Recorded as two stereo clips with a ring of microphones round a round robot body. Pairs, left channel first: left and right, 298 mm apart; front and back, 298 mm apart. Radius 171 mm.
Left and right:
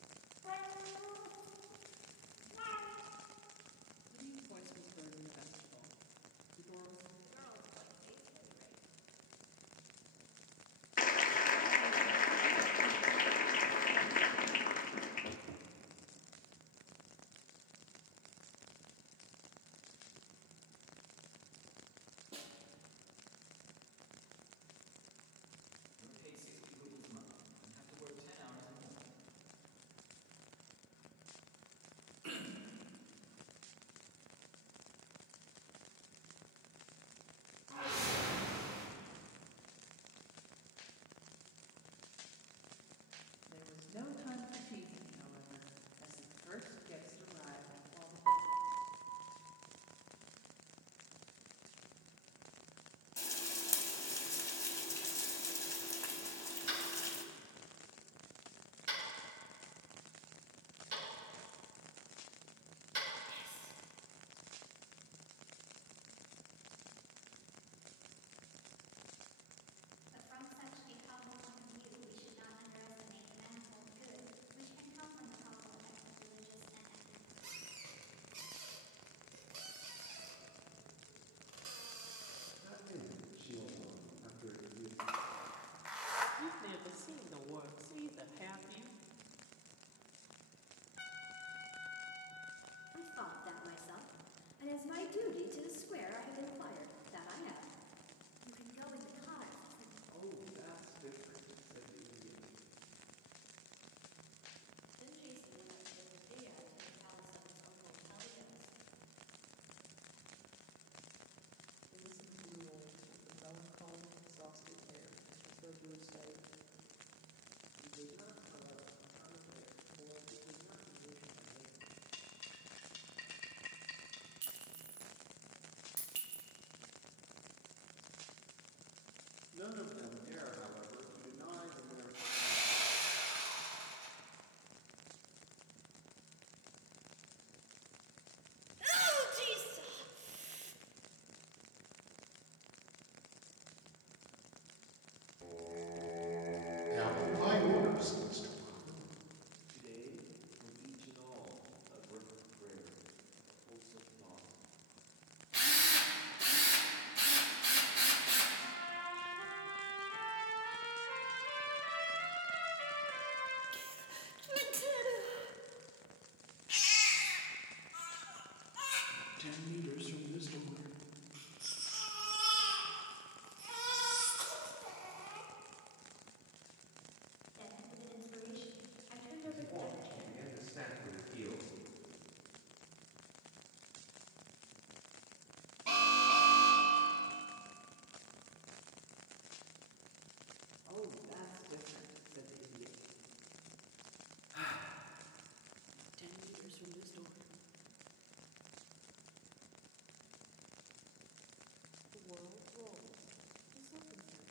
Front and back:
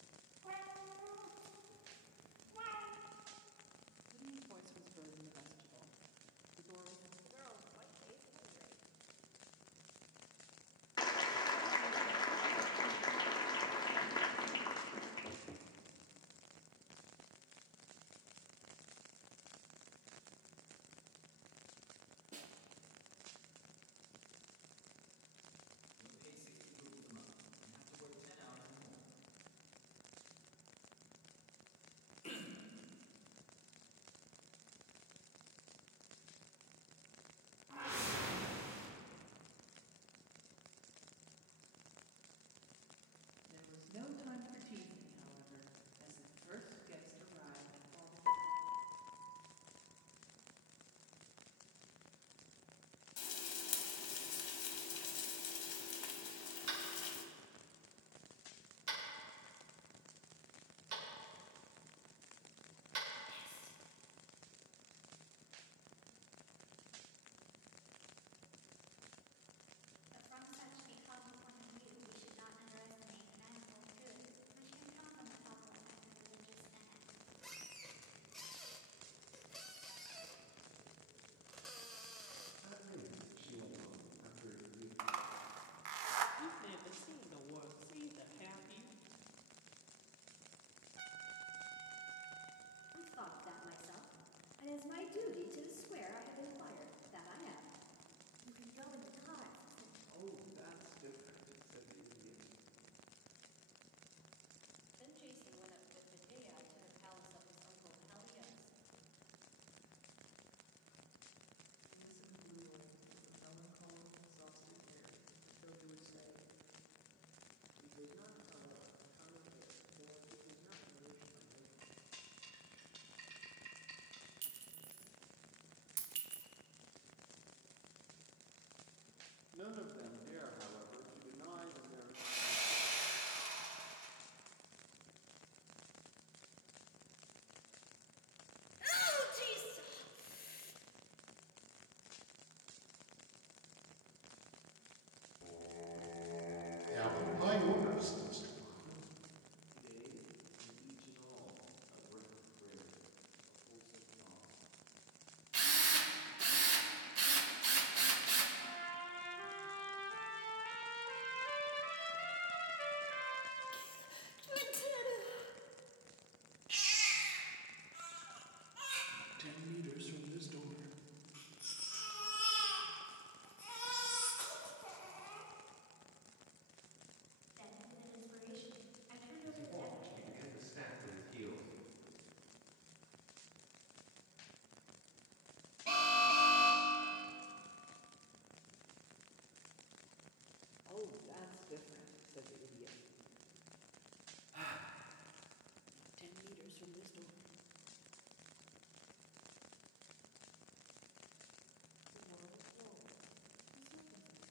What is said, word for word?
Lydia's voice was heard in the vestibule. The door was open. Girls, what case are you in? You're paid sixty rubles a month. You have to work ten hours or more. There was no time for teasing, however, as the first guest arrived while the From such become one of you, we should not underestimate the manifold good which can come from the causal effect of religious and ethnic. I think she will after you. You've never seen the works either, have you? I thought that myself, and it's my duty to swear I have inquired. That I have. You can go in the car. Oh, that's different, said the idiot. Then Jason went up to Medea to the palace of his uncle Pelias. Innocent rule with the melancholy, exhausted air, Matilda would say. He did not, however, contemplate, for he did not wish my name. None of them dare, however, to deny the merit of Oh, Jesus! Now, my orders, Mister Today, for each and all, a breath of prayer, a full second off. Ten meters from this door. Then, with an inspiration, I turned over the bed. You began to snap with a heel. Oh, that's different, said the idiot. Ten meters from this door. The world rolls. The serpents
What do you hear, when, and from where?
0.4 s a cat meowing: 145° left, 2 m
4.1 s a woman speaking: 115° left, 1.1 m
7.2 s a woman speaking: 100° right, 1.9 m
11.0 s a clap: 60° left, 0.6 m
15.5 s knocking: 85° right, 0.8 m
22.3 s a snare drum: 145° right, 1.2 m
26.0 s a man speaking: 45° right, 5 m
32.2 s throat clearing: 65° right, 1.5 m
37.7 s a whoosh: 100° right, 4 m
43.5 s a woman speaking: 155° left, 1.4 m
48.3 s a piano: 60° right, 1.3 m
53.2 s frying: 10° left, 1.2 m
56.7 s tapping: 150° right, 5 m
63.3 s whispering: 35° right, 4 m
70.1 s a woman speaking: 120° right, 4.5 m
77.1 s a squeak: 90° right, 1.7 m
82.6 s a man speaking: 165° right, 1.8 m
85.0 s a zipper: 175° right, 0.8 m
86.4 s a woman speaking: 20° right, 1.1 m
91.0 s a trumpet: 145° left, 1.0 m
92.9 s a woman speaking: 55° left, 1.5 m
98.4 s a woman speaking: 135° left, 1.7 m
100.1 s a woman speaking: 140° right, 1.6 m
105.0 s a woman speaking: 90° right, 3 m
111.9 s a woman speaking: 25° right, 2 m
117.8 s a man speaking: 145° right, 1.5 m
121.8 s cutlery clinking: 105° left, 2.5 m
124.4 s a clink: 135° right, 0.8 m
126.0 s a dropped coin: 145° right, 1.0 m
129.5 s a man speaking: 130° right, 1.3 m
132.1 s sawing: 115° right, 3.5 m
138.7 s a shout: 40° right, 0.9 m
145.4 s singing: 35° right, 2.5 m
146.9 s a man speaking: 135° right, 3 m
149.7 s a man speaking: 35° right, 2.5 m
155.5 s a drill: 145° right, 2 m
158.6 s a trumpet: 85° right, 4 m
163.7 s a sneeze: 50° right, 0.8 m
166.7 s a baby crying: 105° left, 3 m
169.1 s a woman speaking: 150° left, 1.3 m
171.3 s a baby crying: 85° right, 4 m
177.6 s a woman speaking: 170° left, 4 m
179.4 s a man speaking: 170° right, 3 m
185.9 s an alarm: 120° right, 3 m
190.9 s a woman speaking: 70° right, 1.3 m
194.5 s a gasp: 125° left, 1.2 m
195.9 s a woman speaking: 60° right, 1.0 m
202.1 s a woman speaking: 10° right, 1.3 m